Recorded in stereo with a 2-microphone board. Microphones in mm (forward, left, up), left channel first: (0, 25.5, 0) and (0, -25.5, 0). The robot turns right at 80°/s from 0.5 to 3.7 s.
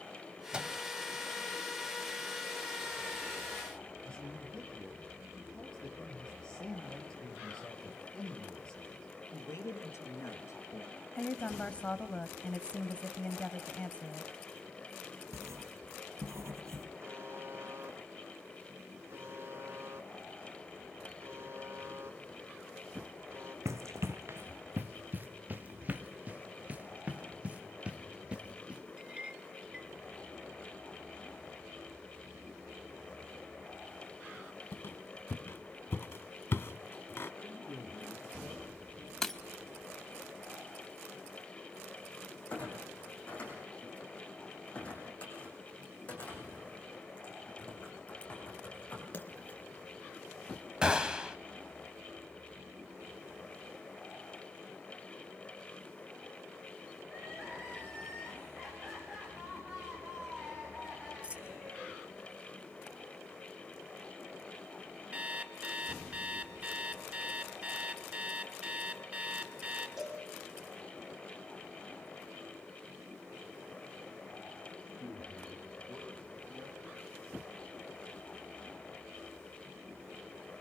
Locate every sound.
0.5 s a microwave: 20° right (ahead or behind), 1.1 m
4.0 s a man speaking: 20° left (ahead or behind), 6.5 m
9.3 s a man speaking: 70° left (ahead or behind), 3 m
11.2 s a woman speaking: 25° left (ahead or behind), 1.0 m
15.3 s writing: 65° right (ahead or behind), 3 m
17.0 s a buzzer: 60° right (ahead or behind), 1.4 m
23.6 s running footsteps: 70° right (ahead or behind), 0.7 m; by 28.8 s 20° right (ahead or behind), 3.5 m
29.0 s a clink: 25° right (ahead or behind), 0.8 m
34.7 s a squeak: 55° left (ahead or behind), 0.9 m
37.4 s a man speaking: 60° left (ahead or behind), 7.5 m
39.2 s breaking glass: 10° left (ahead or behind), 0.9 m
42.5 s a clunk: 30° left (ahead or behind), 7 m
49.1 s a splash: 35° left (ahead or behind), 3 m
50.8 s a gunshot: 20° right (ahead or behind), 1.2 m
57.1 s crying: 10° right (ahead or behind), 9.5 m
61.2 s a dropped coin: 25° right (ahead or behind), 1.2 m
65.1 s an alarm clock: 25° right (ahead or behind), 1.5 m
70.0 s a cowbell: 5° right (ahead or behind), 8 m
74.7 s a man speaking: 35° right (ahead or behind), 9.5 m